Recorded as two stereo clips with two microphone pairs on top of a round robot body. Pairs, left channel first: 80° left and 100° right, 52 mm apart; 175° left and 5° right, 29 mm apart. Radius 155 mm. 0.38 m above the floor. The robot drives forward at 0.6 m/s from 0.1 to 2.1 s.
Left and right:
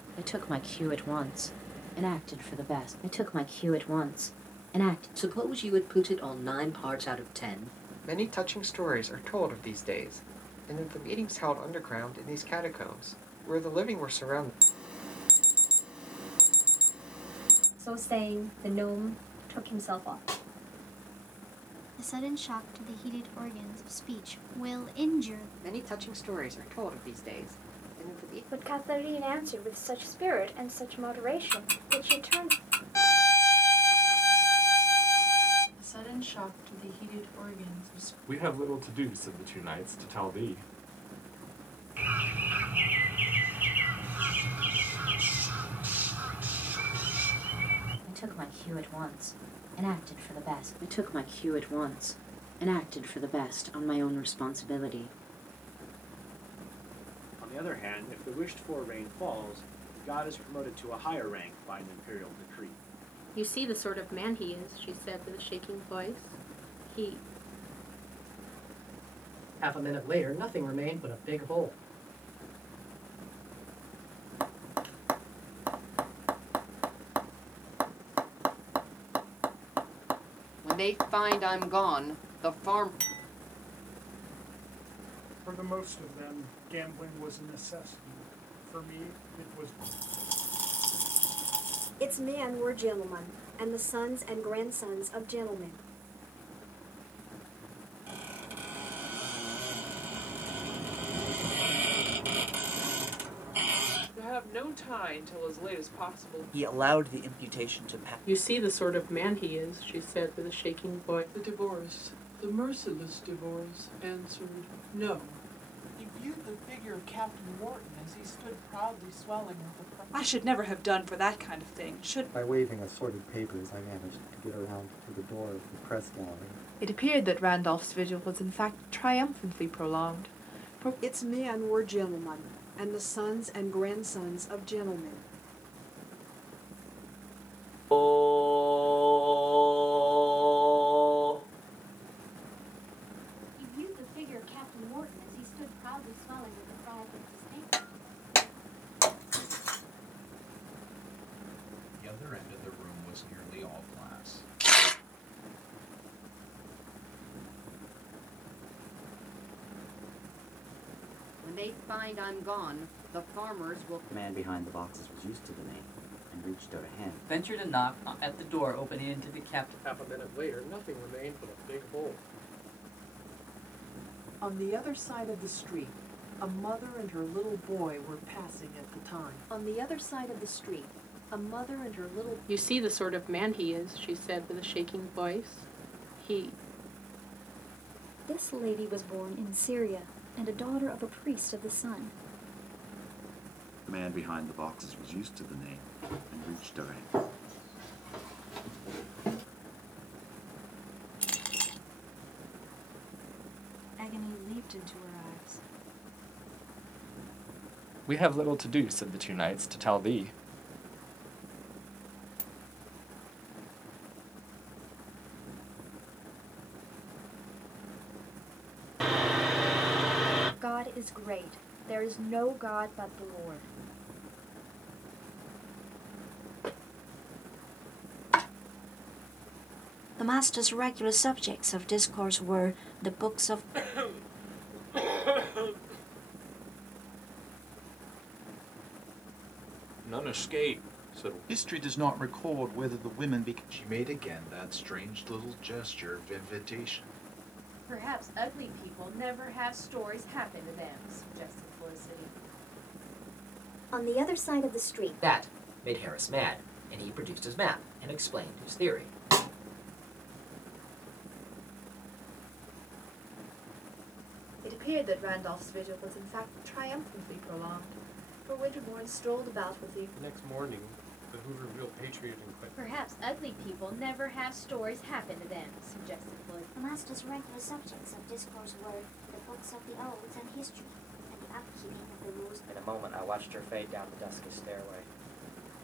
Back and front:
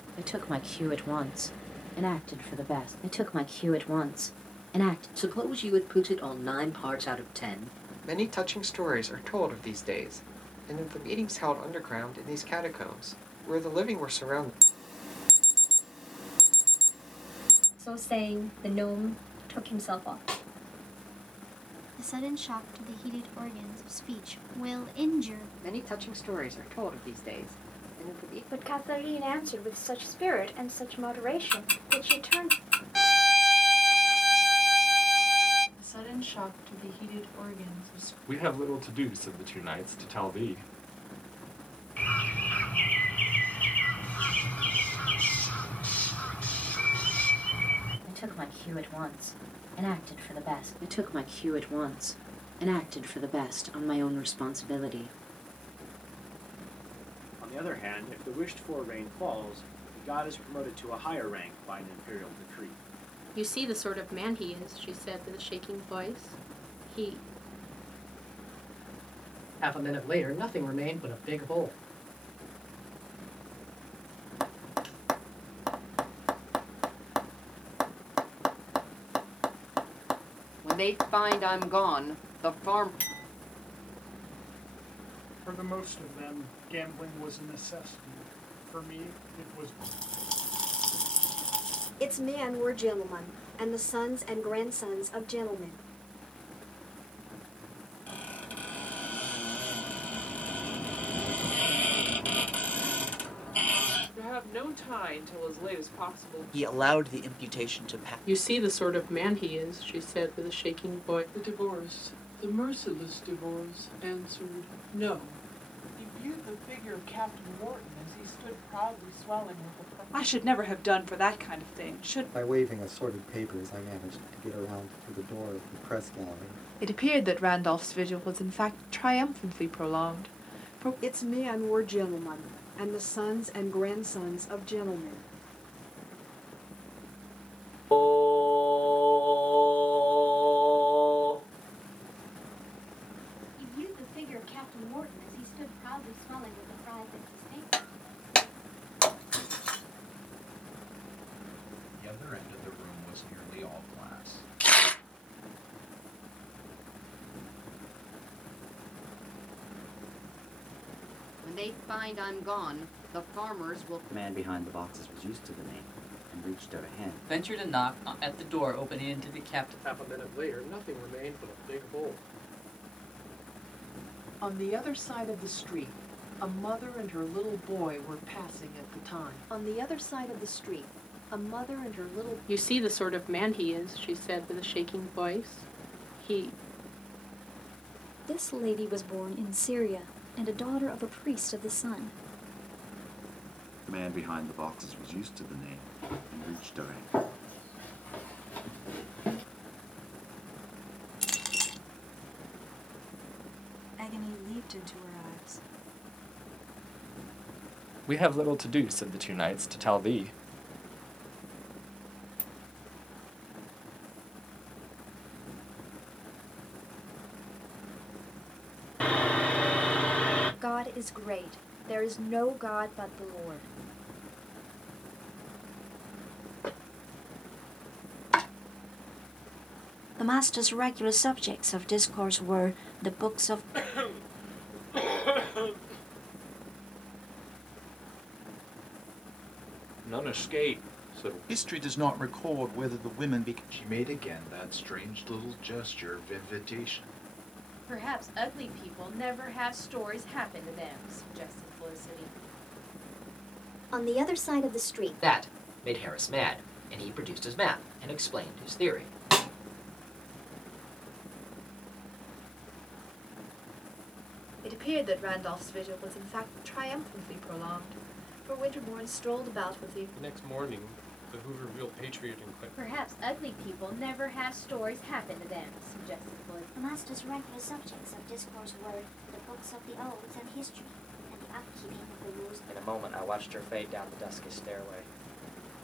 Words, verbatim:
I took my cue at once, and acted for the best. I took my cue at once, and acted. Suppose you had put it on nine parts out of ten. Many touching stories are told of these days, and of the meetings held underground in these catacombs, where the living were surrounded. So saying, the gnome took himself off. A sudden shock to the heated organs of speech will injure. Many touching stories are told of these days. And of the... But Catherine answered with such spirit and such moderation that she turned. A sudden shock to the heated organs of speech. We have little to do, said the two knights, to tell thee. I took my cue at once, and acted for the best. I took my cue at once, and acted for the best on my own responsibility. On the other hand, if the wished-for rain falls, the god is promoted to a higher rank by an imperial decree. You see the sort of man he is, she said with a shaking voice. He... Half a minute later, nothing remained but a big hole. When they find I'm gone, the farm... For the most of them, gambling was a necessity. For me, it was... Its men were gentlemen, and the sons and grandsons of gentlemen. To have no tie until as late as possible. He allowed the imputation to pass. You see the sort of man he is, she said with a shaking voice. The divorce, the merciless divorce, answered no. He viewed the figure of Captain Wharton as he stood proudly swelling with a... I should never have done for that kind of thing, should... By waving assorted papers, I managed to get around to the door of the press gallery. It appeared that Randolph's vigil was in fact triumphantly prolonged. For its men were gentlemen, and the sons and grandsons of gentlemen. Oh. He viewed the figure of Captain Wharton as he stood proudly swelling with the pride that his paper. The other end of the room was nearly all glass. When they find I'm gone, the farmers will... The man behind the boxes was used to the name and reached out a hand. Ventured a knock at the door opening into the captain. Half a minute later, nothing remained but a big hole. On the other side of the street, a mother and her little boy were passing at the time. On the other side of the street, a mother and her little... You see the sort of man he is, she said with a shaking voice. He... This lady was born in Syria, and a daughter of a priest of the sun. The man behind the boxes was used to the name and reached out a hand. Agony leaped into her eyes. We have little to do, said the two knights, to tell thee. God is great. There is no God but the Lord. The master's regular subjects of discourse were the books of... None escape, said... History does not record whether the women became... She made again that strange little gesture of invitation. Perhaps ugly people never have stories happen to them, suggested Felicity. On the other side of the street. That made Harris mad, and he produced his map and explained his theory. It appeared that Randolph's vigil was in fact triumphantly prolonged, for Winterbourne strolled about with the... The next morning, the Hooverville Patriot inquired. Perhaps ugly people never have stories happen to them, suggested Floyd. The master's regular subjects of discourse were the books of the odes and history, and the upkeeping of the rules. In a moment, I watched her fade down the dusky stairway.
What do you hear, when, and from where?
0.2 s a woman speaking: 10° left, 1.0 m; by 2.9 s 170° left, 1.0 m
3.0 s a woman speaking: 120° left, 0.9 m
5.2 s a man speaking: 145° left, 1.3 m
8.0 s a man speaking: 110° left, 1.5 m
14.6 s an alarm: 70° right, 1.2 m
17.8 s a woman speaking: 115° right, 1.9 m
20.3 s a snare drum: 115° left, 0.9 m
22.0 s a woman speaking: 10° right, 1.0 m
25.6 s a man speaking: 175° right, 1.1 m
28.5 s a woman speaking: 145° right, 2 m
31.5 s ticking: 135° left, 1.8 m
33.0 s a violin: 85° left, 0.5 m
35.8 s a woman speaking: 140° left, 2.5 m
38.3 s a man speaking: 140° right, 2.5 m
42.0 s a bird: 150° right, 2.5 m
48.1 s a woman speaking: 165° right, 2.5 m
50.8 s a woman speaking: 45° left, 1.4 m
57.4 s a man speaking: 130° left, 1.1 m
63.4 s a woman speaking: 55° left, 1.5 m
69.6 s a man speaking: 140° right, 2.5 m
74.4 s tapping: 65° right, 0.9 m
80.6 s a woman speaking: 155° left, 1.2 m
83.0 s a clink: 150° left, 1.7 m
85.5 s a man speaking: 145° right, 2.5 m
89.8 s a pop: 115° left, 1.8 m
92.0 s a woman speaking: 130° right, 1.5 m
98.1 s a squeak: 150° right, 1.6 m
104.2 s a woman speaking: 145° left, 1.8 m
106.5 s a man speaking: 115° right, 1.1 m
108.3 s a woman speaking: 100° left, 1.3 m
111.3 s a woman speaking: 155° right, 2.5 m
116.0 s a woman speaking: 170° left, 2 m
120.1 s a woman speaking: straight behind, 1.3 m
122.3 s a man speaking: 80° left, 1.2 m
126.8 s a woman speaking: 125° left, 1.0 m
131.0 s a woman speaking: 175° left, 0.8 m
137.9 s singing: 160° left, 1.0 m
143.6 s a woman speaking: 160° right, 2.5 m
147.7 s breaking glass: 120° left, 1.3 m
152.0 s a man speaking: 145° left, 2.5 m
154.6 s tearing paper: 150° left, 0.7 m
161.4 s a woman speaking: 75° right, 1.3 m
164.1 s a man speaking: 100° left, 1.0 m
167.3 s a man speaking: 80° left, 1.5 m
169.8 s a man speaking: 130° left, 1.7 m
174.4 s a woman speaking: 145° right, 2.5 m
179.5 s a woman speaking: 135° left, 1.2 m
182.5 s a woman speaking: 150° right, 1.1 m
188.3 s a woman speaking: 120° right, 1.0 m
193.9 s a man speaking: 35° right, 0.9 m
196.0 s running footsteps: 155° right, 2 m; by 199.4 s 135° left, 0.6 m
201.2 s a clink: 110° left, 0.7 m
204.0 s a woman speaking: 80° right, 1.4 m
208.1 s a man speaking: 40° right, 0.8 m
212.4 s a ringtone: 150° left, 2 m
219.0 s sawing: 175° right, 1.7 m
220.6 s a woman speaking: 100° right, 1.1 m
226.6 s footsteps: 155° left, 1.9 m
228.3 s chopping: 115° left, 1.6 m
230.2 s a woman speaking: 150° left, 0.9 m
233.7 s a cough: 150° right, 2.0 m
240.0 s a man speaking: straight behind, 1.4 m
241.5 s a man speaking: 60° right, 1.0 m
243.7 s a man speaking: 165° right, 1.9 m
247.9 s a woman speaking: 100° right, 1.4 m
253.9 s a woman speaking: 95° left, 1.2 m
255.2 s a man speaking: 130° right, 2 m
259.3 s a snare drum: 85° right, 0.9 m
264.6 s a woman speaking: 95° right, 1.8 m
270.1 s a man speaking: 110° right, 1.6 m
272.8 s a woman speaking: 150° left, 1.4 m
276.8 s a woman speaking: 115° left, 1.5 m
282.7 s a man speaking: 120° right, 1.6 m